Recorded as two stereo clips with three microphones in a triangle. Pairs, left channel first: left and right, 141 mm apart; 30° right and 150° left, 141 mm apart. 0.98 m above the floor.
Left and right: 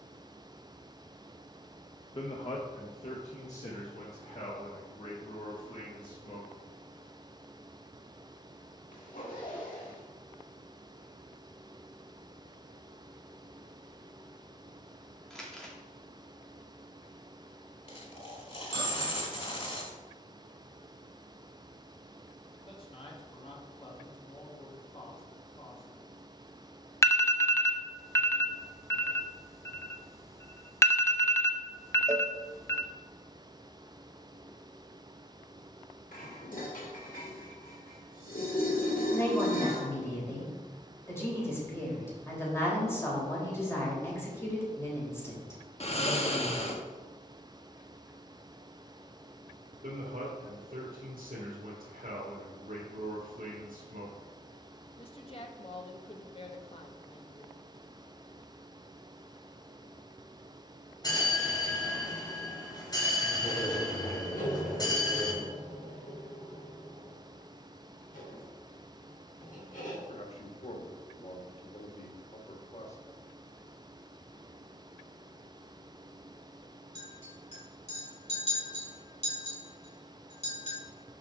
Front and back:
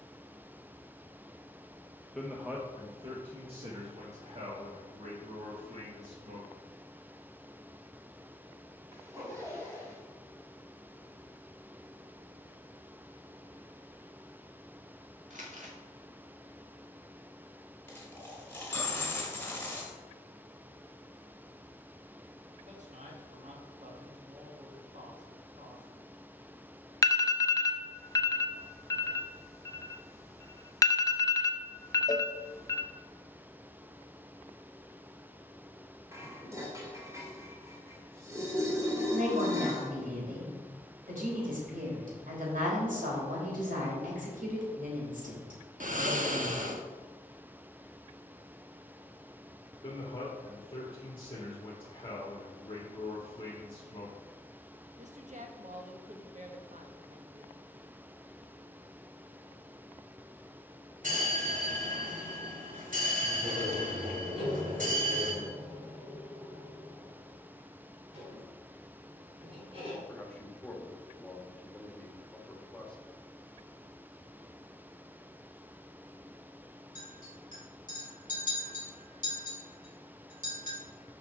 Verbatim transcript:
Then the hut and thirteen sitters went to hell in a great roar of flame and smoke. Make one now, immediately. The genie disappeared, and Aladdin saw what he desired executed in an instant. Then the hut and thirteen sinners went to hell in a great roar of flame and smoke. Mister Jack Maldon couldn't bear the clown anymore.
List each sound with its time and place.
2.1 s a man speaking: 60° left, 1.1 m; by 6.5 s 130° left, 3.5 m
8.9 s a zipper: 80° left, 3.5 m
15.3 s crumpling: 175° left, 2 m
17.9 s a dropped coin: 45° left, 2 m
22.7 s a man speaking: 135° left, 1.8 m
27.0 s an alarm: 25° left, 0.7 m
32.1 s a cowbell: 50° right, 0.5 m
36.1 s dishes clattering: 80° left, 1.9 m
39.1 s a woman speaking: 160° left, 3.5 m
45.8 s snoring: 130° left, 1.1 m
49.8 s a man speaking: 85° right, 1.9 m
55.0 s a woman speaking: 130° left, 1.2 m
61.0 s a bell: 150° left, 1.8 m
64.3 s cutlery clinking: 105° left, 4.5 m
70.1 s a man speaking: 55° left, 1.7 m
77.0 s a clink: 130° left, 4 m